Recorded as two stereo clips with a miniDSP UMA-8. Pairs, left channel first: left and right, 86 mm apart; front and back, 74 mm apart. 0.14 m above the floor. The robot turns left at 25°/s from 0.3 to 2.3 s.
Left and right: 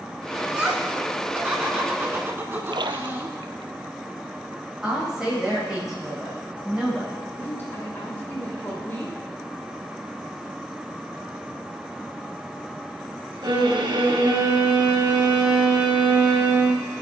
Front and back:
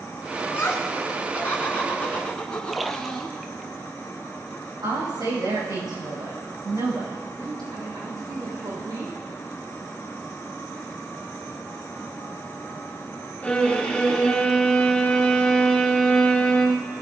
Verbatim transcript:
I'll say there ain't nobody. Nobody. Didn't I ask you to help me?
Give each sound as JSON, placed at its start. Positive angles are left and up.
{"t": 0.4, "sound": "laughter", "azimuth_deg": -15, "distance_m": 1.2}
{"t": 2.7, "sound": "a splash", "azimuth_deg": -90, "distance_m": 0.8}
{"t": 4.8, "sound": "a woman speaking", "azimuth_deg": -175, "distance_m": 6.5}
{"t": 7.4, "sound": "a woman speaking", "azimuth_deg": 155, "distance_m": 6.0}
{"t": 13.4, "sound": "a violin", "azimuth_deg": -70, "distance_m": 4.0}